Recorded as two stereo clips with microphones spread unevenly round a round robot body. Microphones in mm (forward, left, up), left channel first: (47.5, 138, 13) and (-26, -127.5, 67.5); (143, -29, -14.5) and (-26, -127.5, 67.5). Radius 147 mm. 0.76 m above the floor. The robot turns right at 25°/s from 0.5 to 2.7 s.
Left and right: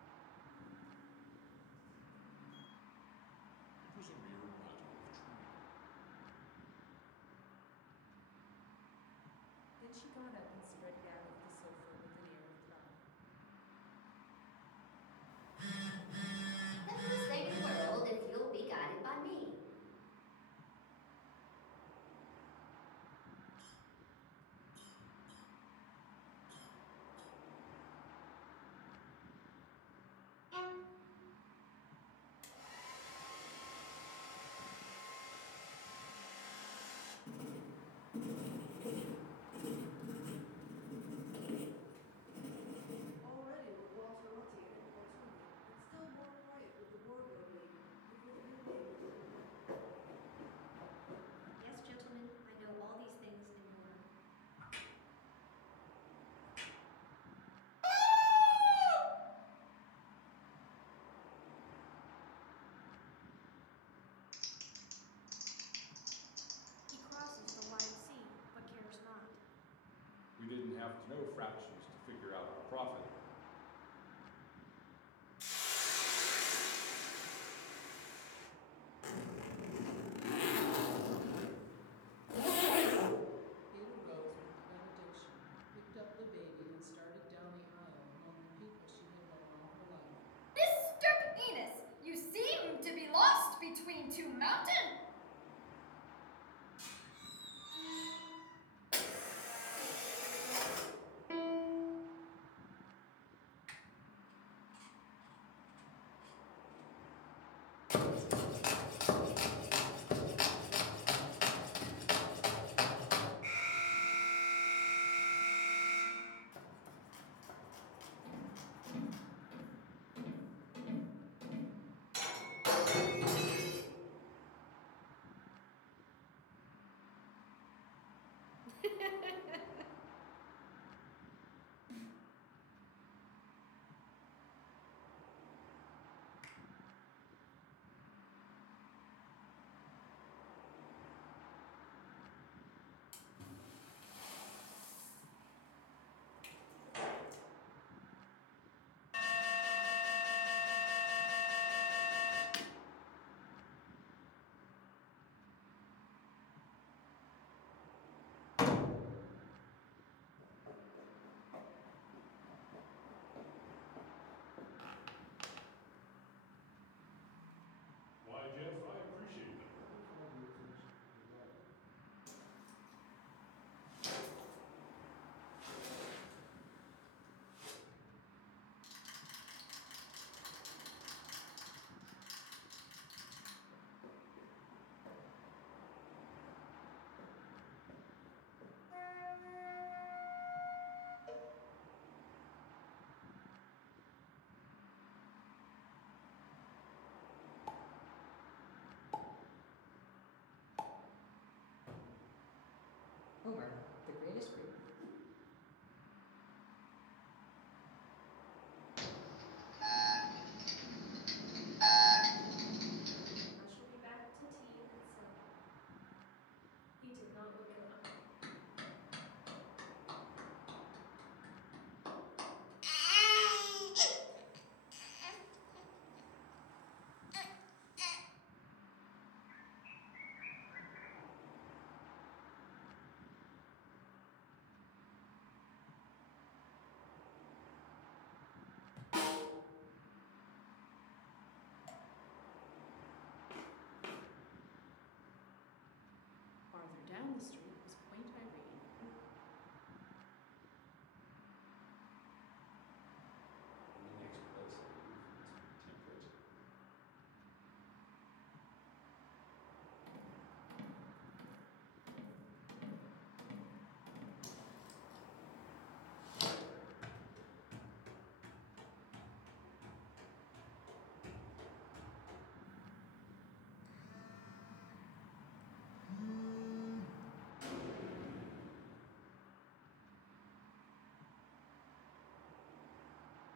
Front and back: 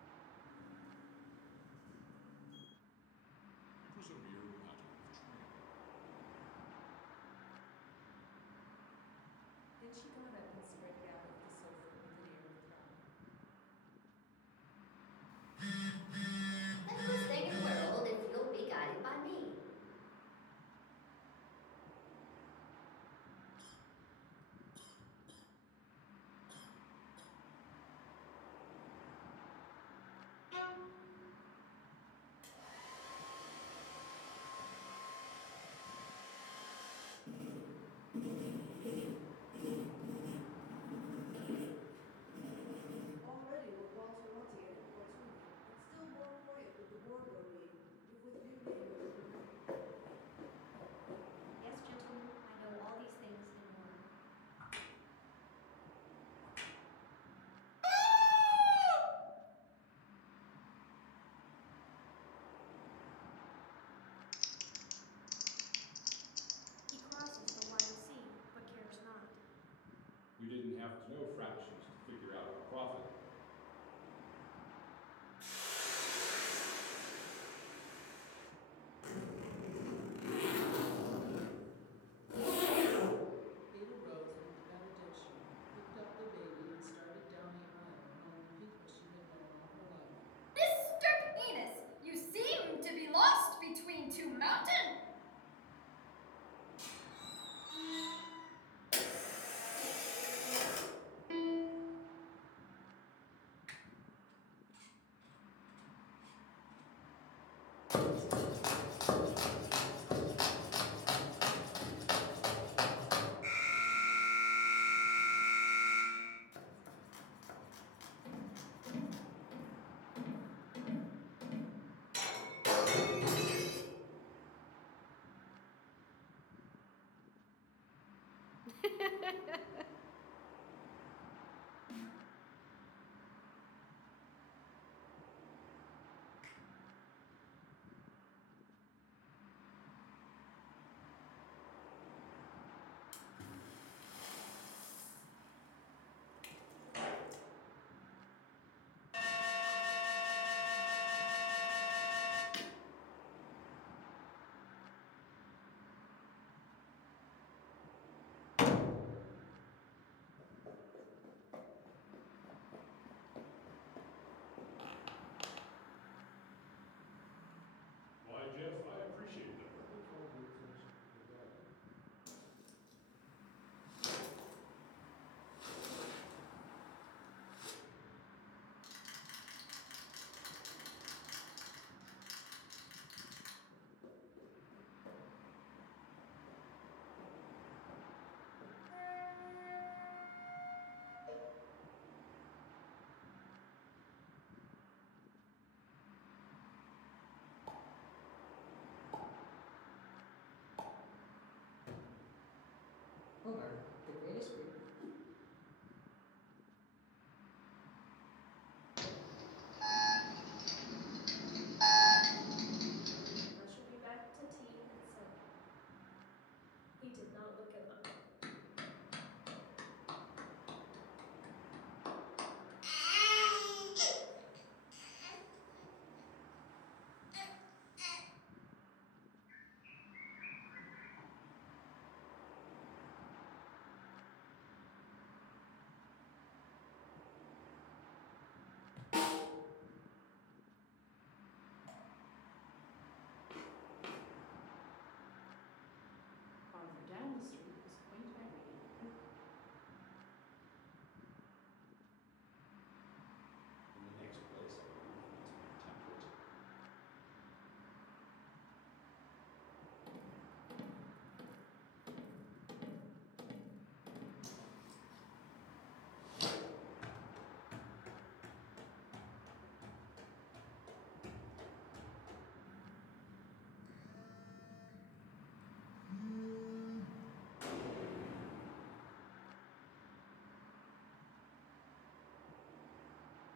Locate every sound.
3.8 s a man speaking: 30° left, 0.7 m
9.8 s a woman speaking: 50° left, 1.1 m
15.3 s a phone buzzing: 105° right, 2.5 m
16.9 s a woman speaking: 15° left, 2.5 m
23.6 s a cough: 70° right, 1.0 m
30.5 s a violin: 35° right, 2 m
32.4 s a hair dryer: 110° left, 1.5 m
37.3 s writing: 140° left, 1.3 m
43.2 s a woman speaking: 90° right, 2.5 m
48.3 s footsteps: 85° right, 2 m; by 51.5 s 40° right, 3 m
51.6 s a woman speaking: 160° right, 1.1 m
54.6 s a crack: 40° right, 2.5 m
57.8 s a scream: 110° right, 1.6 m
64.3 s typing on a keyboard: 25° right, 0.7 m
66.9 s a woman speaking: 135° right, 0.7 m
70.4 s a man speaking: 130° left, 1.0 m
75.4 s a hiss: 125° left, 1.0 m
79.0 s a zipper: 75° left, 0.7 m
83.7 s a woman speaking: 140° right, 1.0 m
90.6 s a shout: 140° right, 0.7 m
96.8 s a squeak: 65° right, 3 m
98.9 s a camera shutter: 20° right, 3 m
101.3 s a piano: 165° left, 0.8 m
103.7 s a squeak: 125° right, 1.0 m
107.9 s chopping: 50° left, 0.8 m
113.4 s an alarm: 45° right, 1.7 m
116.5 s chopping: 15° left, 1.1 m
118.2 s a rattle: 35° right, 2 m
122.1 s breaking glass: 110° right, 2 m
128.7 s laughter: 40° right, 0.6 m
131.9 s a snare drum: 50° right, 1.0 m
136.4 s a finger snap: 140° left, 1.4 m
143.1 s a splash: straight ahead, 1.5 m
146.9 s a gunshot: 115° right, 1.8 m
149.1 s an alarm: 30° left, 1.6 m
152.5 s breaking glass: 110° left, 0.8 m
158.6 s a door slam: 5° left, 0.8 m
160.4 s footsteps: 110° right, 2.5 m; by 164.7 s 15° right, 1.9 m
164.8 s a squeak: 75° right, 0.6 m
168.2 s a man speaking: 20° right, 2.5 m
169.7 s a man speaking: 100° right, 2 m
172.3 s a whoosh: 45° right, 1.6 m
177.8 s ticking: 5° left, 2 m
183.7 s footsteps: 65° left, 1.5 m; by 188.7 s straight ahead, 3 m
188.9 s a flute: 15° left, 1.0 m
191.3 s a cowbell: 170° left, 0.8 m
197.7 s a pop: 170° left, 0.5 m
201.9 s a gunshot: 20° right, 0.7 m
203.4 s a man speaking: 65° left, 0.9 m
204.7 s a whoosh: 150° right, 0.7 m
209.0 s an alarm: 70° right, 2 m
213.6 s a woman speaking: 75° right, 3 m
218.0 s a clap: 30° right, 2 m
222.8 s a baby crying: 90° left, 1.0 m
229.5 s a bird: 35° left, 2 m
235.4 s a thud: 160° left, 0.8 m
239.1 s a snare drum: 95° right, 2.5 m
241.9 s dripping: 135° left, 0.7 m
243.5 s footsteps: 170° left, 0.9 m
246.7 s a woman speaking: 110° left, 0.9 m
249.0 s a guitar: 30° right, 2.5 m
253.9 s a man speaking: 40° right, 2.5 m
260.1 s a rattle: 85° right, 0.8 m
264.4 s a whoosh: 150° left, 1.7 m
266.6 s running footsteps: 150° left, 0.7 m; by 272.4 s 90° right, 3 m
272.6 s a phone buzzing: 65° left, 0.8 m
277.6 s an explosion: 40° right, 1.9 m